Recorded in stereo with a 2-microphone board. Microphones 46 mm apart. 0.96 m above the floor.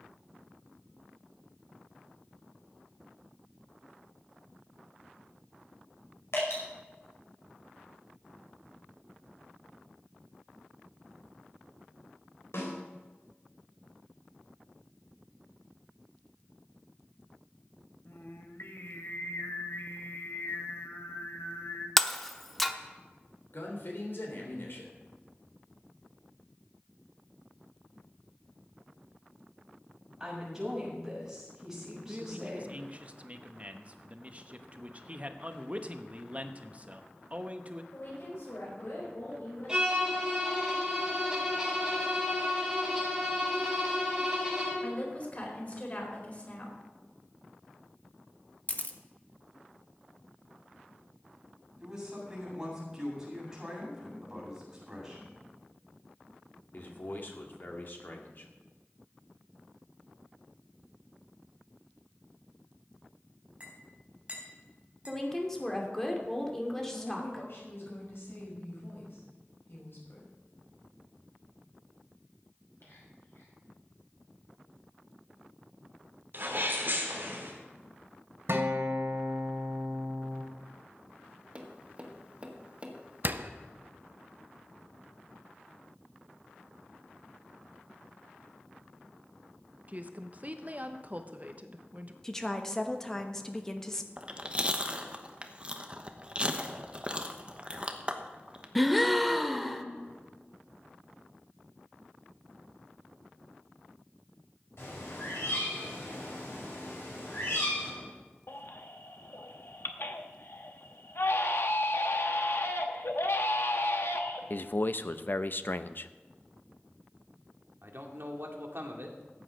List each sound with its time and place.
6.3 s dripping: 85° left, 5 m
12.5 s a snare drum: 70° left (ahead or behind), 3 m
18.1 s singing: 70° left (ahead or behind), 1.4 m
22.0 s breaking glass: 5° left (ahead or behind), 0.8 m
23.5 s a man speaking: 65° left (ahead or behind), 3.5 m
30.2 s a woman speaking: 10° right (ahead or behind), 6.5 m
32.1 s a man speaking: 35° right (ahead or behind), 1.0 m
37.9 s a woman speaking: 75° left (ahead or behind), 4.5 m
39.7 s a violin: 15° right (ahead or behind), 7 m
44.8 s a woman speaking: 40° left (ahead or behind), 4.5 m
48.7 s a camera shutter: 40° left (ahead or behind), 0.9 m
51.8 s a woman speaking: 15° right (ahead or behind), 7.5 m
56.7 s a man speaking: 50° left (ahead or behind), 1.9 m
63.6 s a clink: 25° right (ahead or behind), 3.5 m
65.1 s a woman speaking: 10° left (ahead or behind), 2 m
66.9 s a woman speaking: 65° left (ahead or behind), 5.5 m
72.8 s whispering: 70° left (ahead or behind), 6 m
76.3 s a sneeze: 55° right (ahead or behind), 3.5 m
78.5 s a guitar: 75° right (ahead or behind), 2.5 m
81.5 s tapping: 30° right (ahead or behind), 1.7 m
83.2 s a door slam: 50° right (ahead or behind), 0.6 m
89.9 s a woman speaking: 40° right (ahead or behind), 1.0 m
92.2 s a woman speaking: 15° left (ahead or behind), 1.1 m
94.2 s chewing: 25° right (ahead or behind), 1.0 m
98.8 s a gasp: centre (ahead or behind), 0.8 m
104.8 s a bird: 75° left (ahead or behind), 5.5 m
108.5 s a baby crying: 70° left (ahead or behind), 1.0 m
114.5 s a man speaking: 55° left (ahead or behind), 0.6 m
117.8 s a man speaking: 65° right (ahead or behind), 1.9 m